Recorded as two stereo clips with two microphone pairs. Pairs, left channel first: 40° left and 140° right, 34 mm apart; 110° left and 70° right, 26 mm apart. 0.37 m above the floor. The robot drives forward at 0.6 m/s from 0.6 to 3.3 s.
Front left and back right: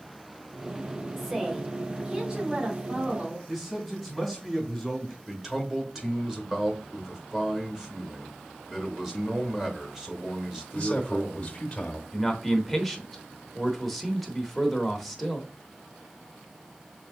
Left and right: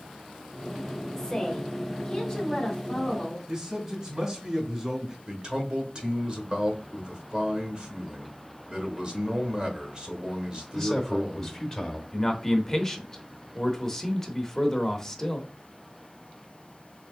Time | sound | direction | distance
1.2 | a woman speaking | 120° left | 1.0 m
3.5 | a man speaking | 55° right | 1.4 m
5.3 | a man speaking | 80° right | 1.1 m
10.7 | a man speaking | 75° left | 1.0 m
12.1 | a man speaking | 130° left | 0.8 m